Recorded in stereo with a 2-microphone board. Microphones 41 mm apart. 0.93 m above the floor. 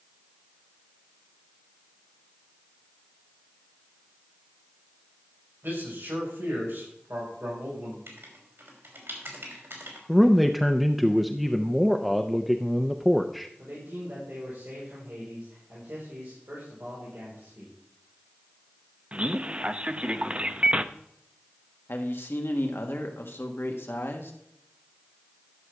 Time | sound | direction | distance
5.6 | a man speaking | 65° right (ahead or behind) | 4.5 m
8.1 | writing | 75° right (ahead or behind) | 3.5 m
10.1 | a man speaking | centre (ahead or behind) | 0.5 m
13.6 | a man speaking | 65° right (ahead or behind) | 4 m
19.1 | a man speaking | 30° right (ahead or behind) | 0.6 m
21.9 | a man speaking | 70° left (ahead or behind) | 1.4 m